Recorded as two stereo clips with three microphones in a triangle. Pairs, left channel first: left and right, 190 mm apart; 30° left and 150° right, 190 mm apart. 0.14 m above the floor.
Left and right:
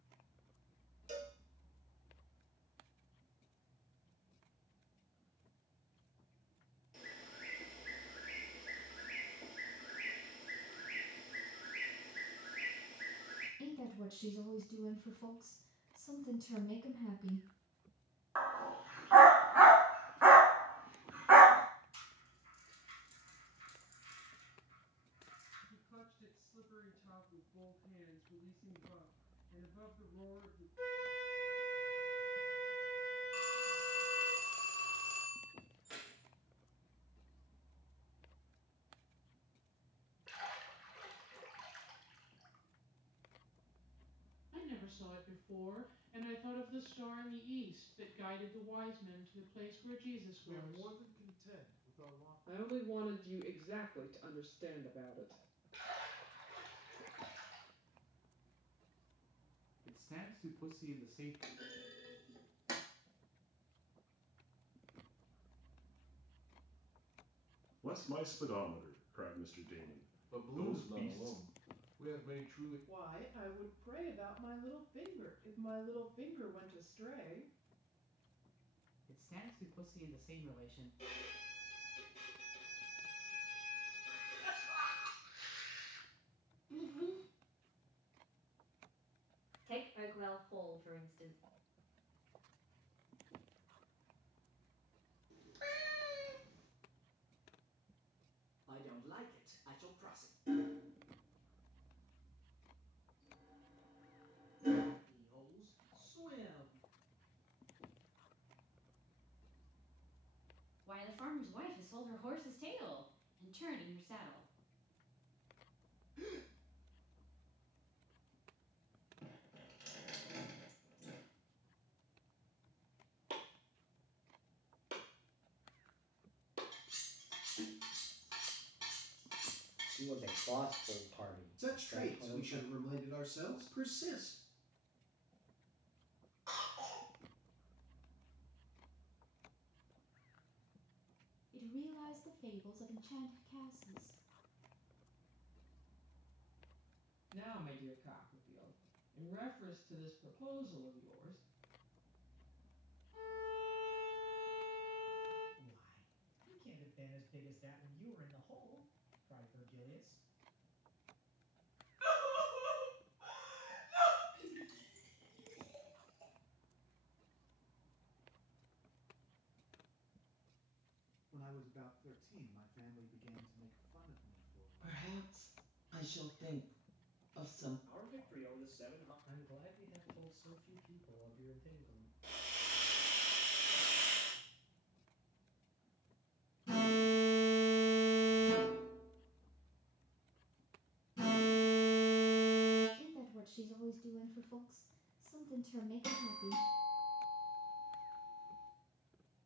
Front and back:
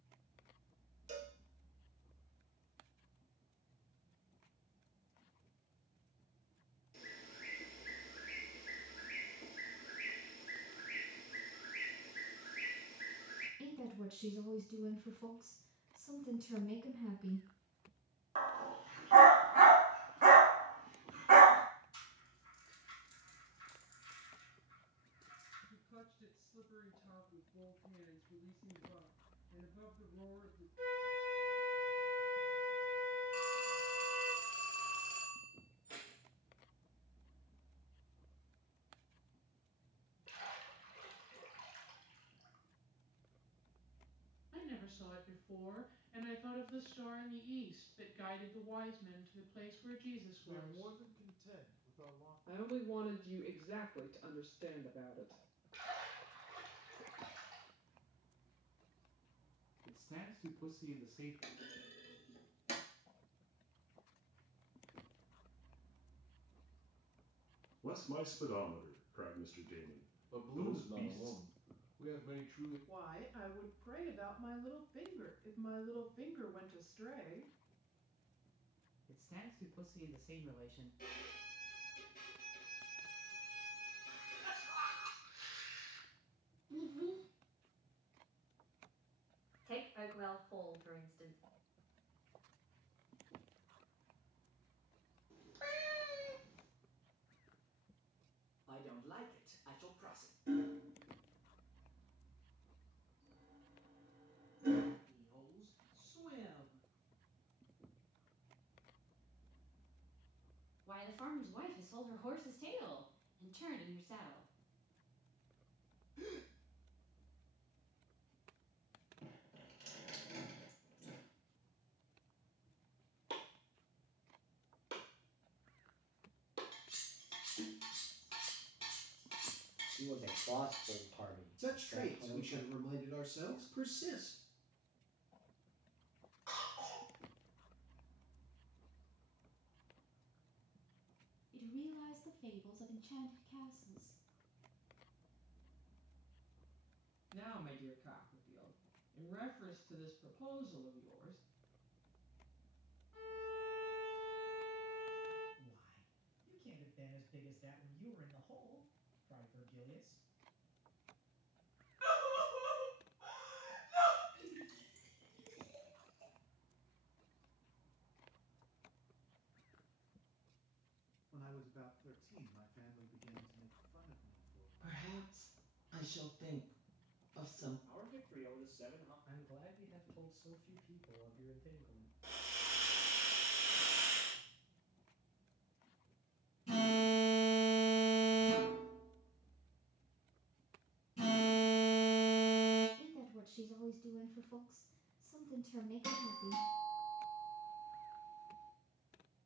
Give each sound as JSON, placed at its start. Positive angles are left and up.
{"t": 1.1, "sound": "a cowbell", "azimuth_deg": -115, "distance_m": 0.5}
{"t": 6.9, "sound": "a bird", "azimuth_deg": 0, "distance_m": 0.8}
{"t": 13.6, "sound": "a woman speaking", "azimuth_deg": 130, "distance_m": 1.1}
{"t": 18.4, "sound": "a dog barking", "azimuth_deg": -165, "distance_m": 0.5}
{"t": 21.9, "sound": "a rattle", "azimuth_deg": -35, "distance_m": 1.1}
{"t": 25.7, "sound": "a woman speaking", "azimuth_deg": 165, "distance_m": 1.9}
{"t": 30.8, "sound": "a flute", "azimuth_deg": -165, "distance_m": 1.4}
{"t": 33.3, "sound": "a phone ringing", "azimuth_deg": 45, "distance_m": 0.8}
{"t": 35.9, "sound": "keys jangling", "azimuth_deg": 180, "distance_m": 1.2}
{"t": 40.3, "sound": "a splash", "azimuth_deg": 0, "distance_m": 0.6}
{"t": 44.5, "sound": "a woman speaking", "azimuth_deg": -60, "distance_m": 2.0}
{"t": 50.5, "sound": "a man speaking", "azimuth_deg": -130, "distance_m": 1.2}
{"t": 52.5, "sound": "a woman speaking", "azimuth_deg": -135, "distance_m": 1.4}
{"t": 55.7, "sound": "a splash", "azimuth_deg": -80, "distance_m": 1.6}
{"t": 59.9, "sound": "a man speaking", "azimuth_deg": -150, "distance_m": 1.0}
{"t": 61.4, "sound": "a clunk", "azimuth_deg": -20, "distance_m": 0.7}
{"t": 67.8, "sound": "a man speaking", "azimuth_deg": -5, "distance_m": 1.2}
{"t": 70.3, "sound": "a man speaking", "azimuth_deg": -170, "distance_m": 1.2}
{"t": 72.9, "sound": "a woman speaking", "azimuth_deg": -60, "distance_m": 1.6}
{"t": 79.1, "sound": "a man speaking", "azimuth_deg": 165, "distance_m": 1.0}
{"t": 81.0, "sound": "a violin", "azimuth_deg": 50, "distance_m": 0.6}
{"t": 84.1, "sound": "a cough", "azimuth_deg": -110, "distance_m": 1.2}
{"t": 86.7, "sound": "a child speaking", "azimuth_deg": 170, "distance_m": 0.7}
{"t": 89.7, "sound": "a woman speaking", "azimuth_deg": -65, "distance_m": 2.0}
{"t": 95.3, "sound": "a cat meowing", "azimuth_deg": -70, "distance_m": 0.9}
{"t": 98.7, "sound": "a man speaking", "azimuth_deg": -45, "distance_m": 1.2}
{"t": 100.5, "sound": "hammering", "azimuth_deg": -130, "distance_m": 1.3}
{"t": 105.1, "sound": "a woman speaking", "azimuth_deg": -100, "distance_m": 1.7}
{"t": 110.9, "sound": "a woman speaking", "azimuth_deg": -15, "distance_m": 1.5}
{"t": 116.2, "sound": "a gasp", "azimuth_deg": -15, "distance_m": 1.4}
{"t": 119.2, "sound": "dripping", "azimuth_deg": -145, "distance_m": 2.0}
{"t": 123.3, "sound": "chopping", "azimuth_deg": -130, "distance_m": 1.4}
{"t": 126.7, "sound": "cutlery clinking", "azimuth_deg": -25, "distance_m": 1.3}
{"t": 130.0, "sound": "a man speaking", "azimuth_deg": -155, "distance_m": 1.6}
{"t": 131.6, "sound": "a man speaking", "azimuth_deg": -145, "distance_m": 1.5}
{"t": 136.5, "sound": "a cough", "azimuth_deg": -40, "distance_m": 1.8}
{"t": 141.5, "sound": "a woman speaking", "azimuth_deg": 50, "distance_m": 1.2}
{"t": 147.3, "sound": "a woman speaking", "azimuth_deg": -65, "distance_m": 2.5}
{"t": 153.1, "sound": "a violin", "azimuth_deg": -55, "distance_m": 2.0}
{"t": 155.6, "sound": "a man speaking", "azimuth_deg": -120, "distance_m": 2.0}
{"t": 162.0, "sound": "a scream", "azimuth_deg": -30, "distance_m": 1.6}
{"t": 164.3, "sound": "a splash", "azimuth_deg": -165, "distance_m": 1.5}
{"t": 171.3, "sound": "a man speaking", "azimuth_deg": -80, "distance_m": 1.7}
{"t": 174.8, "sound": "a woman speaking", "azimuth_deg": -130, "distance_m": 2.5}
{"t": 177.8, "sound": "a man speaking", "azimuth_deg": -150, "distance_m": 1.9}
{"t": 179.2, "sound": "a man speaking", "azimuth_deg": -85, "distance_m": 2.0}
{"t": 182.2, "sound": "a hiss", "azimuth_deg": -75, "distance_m": 0.7}
{"t": 186.7, "sound": "an alarm", "azimuth_deg": 45, "distance_m": 0.9}
{"t": 193.0, "sound": "a woman speaking", "azimuth_deg": 100, "distance_m": 1.1}
{"t": 196.0, "sound": "a doorbell", "azimuth_deg": 150, "distance_m": 2.0}